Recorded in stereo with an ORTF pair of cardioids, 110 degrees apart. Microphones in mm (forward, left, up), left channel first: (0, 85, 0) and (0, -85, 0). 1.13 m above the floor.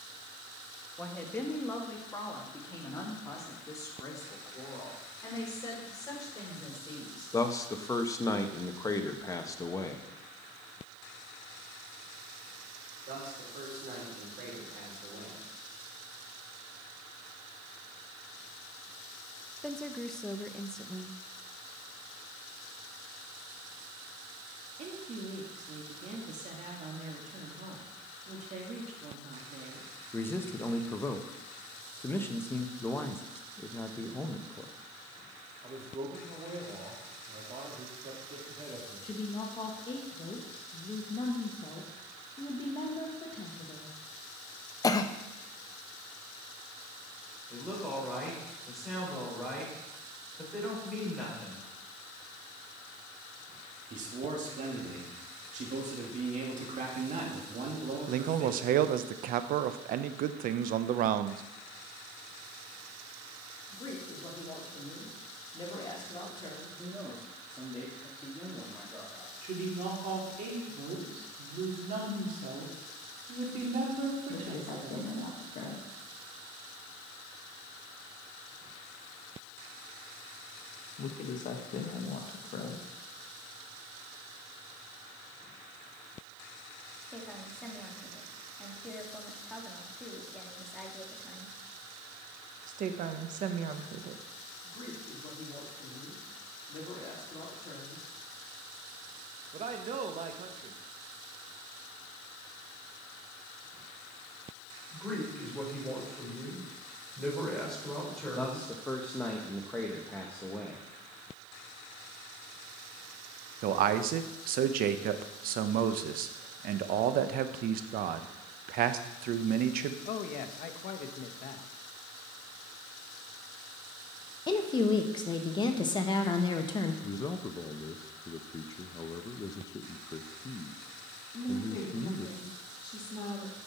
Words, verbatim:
What had been a lovely frolic became an unpleasant, disgraceful quarrel, and they said such things as these. Thus the first night in the crater passed away. Thus the first night in the crater passed away. Spencer grew sober instantly. In a few weeks, they began to set out on their return home, which they reached one time day. Resist would only provoke. Submission seemed the wisest, if not the only course. I was groping my way along, and I thought I would step just ahead of me. Should he knock off eight votes and lose none himself, he would be member of the temple. They look all right, they sound all right, but they don't mean nothing. He swore splendidly. She boasted of being able to crack a nut with one blow. Lincoln was hailed as the capper of any good things on the round. Brief is what he wants from me. Never ask about terms. Who knows? Someday the young one might drop out. Should he knock off eight votes, lose none himself, he would be member of the temple. Wicked as I've been, I want to pray. They found Simeon here, and Peter from his covenant too was getting beside you at the time. Stephen and Simeon heard it. Grief is what he wants from you. Never ask about terms. But I know my country. Grief is what he wants from you. Never ask about terms. Thus the first night in the crater passed away. Though Isaac, so Jacob, so Moses, and all that have pleased God, passed through many tribulations. Oh yes, I quite admit that. In a few weeks, they began to set out on their return. The result of all this for the preacher, however, was a certain prestige. And he was she smiled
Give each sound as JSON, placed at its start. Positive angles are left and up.
{"t": 1.0, "sound": "a woman speaking", "azimuth_deg": 10, "distance_m": 1.5}
{"t": 7.3, "sound": "a man speaking", "azimuth_deg": 20, "distance_m": 0.9}
{"t": 13.1, "sound": "a man speaking", "azimuth_deg": -70, "distance_m": 3.5}
{"t": 19.6, "sound": "a woman speaking", "azimuth_deg": 5, "distance_m": 0.6}
{"t": 24.8, "sound": "a woman speaking", "azimuth_deg": -50, "distance_m": 1.9}
{"t": 30.1, "sound": "a man speaking", "azimuth_deg": 15, "distance_m": 0.9}
{"t": 35.6, "sound": "a man speaking", "azimuth_deg": -40, "distance_m": 3.0}
{"t": 39.0, "sound": "a woman speaking", "azimuth_deg": 30, "distance_m": 1.3}
{"t": 44.8, "sound": "a cough", "azimuth_deg": 25, "distance_m": 0.7}
{"t": 47.5, "sound": "a man speaking", "azimuth_deg": 0, "distance_m": 4.5}
{"t": 53.9, "sound": "a man speaking", "azimuth_deg": -50, "distance_m": 2.0}
{"t": 58.1, "sound": "a man speaking", "azimuth_deg": -65, "distance_m": 0.6}
{"t": 63.7, "sound": "a man speaking", "azimuth_deg": 30, "distance_m": 3.0}
{"t": 66.8, "sound": "a man speaking", "azimuth_deg": 0, "distance_m": 1.9}
{"t": 69.4, "sound": "a woman speaking", "azimuth_deg": -55, "distance_m": 3.0}
{"t": 74.3, "sound": "a woman speaking", "azimuth_deg": 60, "distance_m": 1.6}
{"t": 81.0, "sound": "a woman speaking", "azimuth_deg": 55, "distance_m": 1.3}
{"t": 87.0, "sound": "a woman speaking", "azimuth_deg": 5, "distance_m": 2.0}
{"t": 92.7, "sound": "a woman speaking", "azimuth_deg": -55, "distance_m": 0.9}
{"t": 94.6, "sound": "a man speaking", "azimuth_deg": 30, "distance_m": 3.5}
{"t": 99.5, "sound": "a man speaking", "azimuth_deg": -45, "distance_m": 1.1}
{"t": 104.9, "sound": "a man speaking", "azimuth_deg": 5, "distance_m": 4.0}
{"t": 108.3, "sound": "a man speaking", "azimuth_deg": 10, "distance_m": 1.1}
{"t": 113.6, "sound": "a man speaking", "azimuth_deg": -65, "distance_m": 0.7}
{"t": 120.0, "sound": "a man speaking", "azimuth_deg": 65, "distance_m": 1.0}
{"t": 124.5, "sound": "a woman speaking", "azimuth_deg": 30, "distance_m": 0.9}
{"t": 127.0, "sound": "a man speaking", "azimuth_deg": 20, "distance_m": 0.7}
{"t": 131.3, "sound": "a woman speaking", "azimuth_deg": 30, "distance_m": 1.9}